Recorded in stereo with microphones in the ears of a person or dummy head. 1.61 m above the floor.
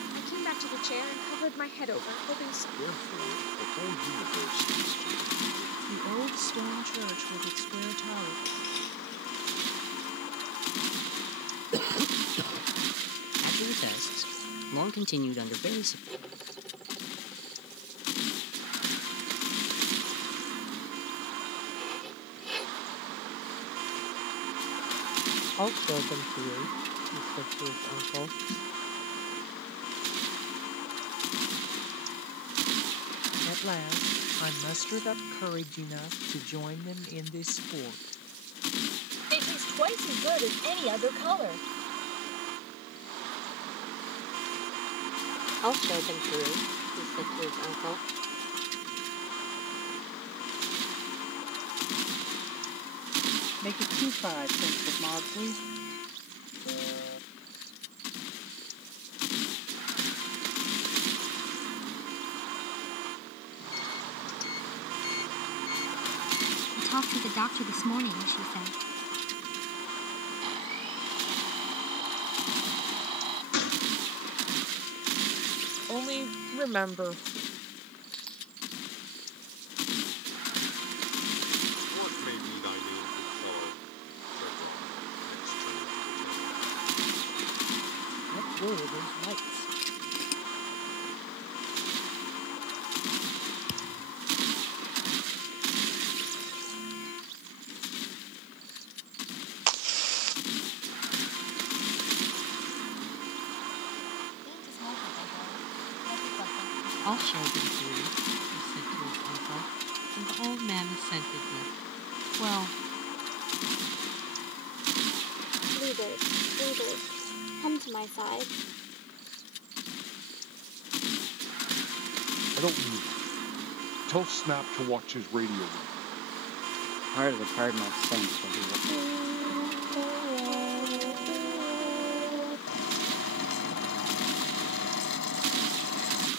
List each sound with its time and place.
0.1 s a woman speaking: 60° left (ahead or behind)
2.8 s a man speaking: 40° left (ahead or behind)
5.9 s a woman speaking: 70° right (ahead or behind)
8.4 s breaking glass: 60° left (ahead or behind)
11.7 s a cough: 15° right (ahead or behind)
13.4 s a man speaking: 75° left (ahead or behind)
16.1 s cutlery clinking: centre (ahead or behind)
25.6 s a woman speaking: 25° left (ahead or behind)
28.5 s a snare drum: 50° left (ahead or behind)
33.5 s a woman speaking: 50° left (ahead or behind)
39.3 s a woman speaking: 35° right (ahead or behind)
45.6 s a woman speaking: centre (ahead or behind)
53.6 s a woman speaking: 5° left (ahead or behind)
56.6 s a piano: 65° left (ahead or behind)
63.6 s a microwave: 85° left
66.8 s a woman speaking: 15° left (ahead or behind)
70.4 s a blender: 25° right (ahead or behind)
73.5 s a gunshot: 70° left (ahead or behind)
75.9 s a woman speaking: centre (ahead or behind)
78.1 s a dropped coin: 5° left (ahead or behind)
81.9 s a man speaking: 85° left
88.3 s a man speaking: 35° left (ahead or behind)
89.8 s crushing: 45° left (ahead or behind)
93.7 s a thud: 40° left (ahead or behind)
99.7 s a crack: 80° right
104.5 s a woman speaking: 30° left (ahead or behind)
107.0 s a woman speaking: 5° right (ahead or behind)
115.8 s a woman speaking: 35° left (ahead or behind)
122.6 s a man speaking: 30° right (ahead or behind)
127.1 s a man speaking: 10° right (ahead or behind)
128.9 s singing: 30° right (ahead or behind)
132.7 s a drill: 65° left (ahead or behind)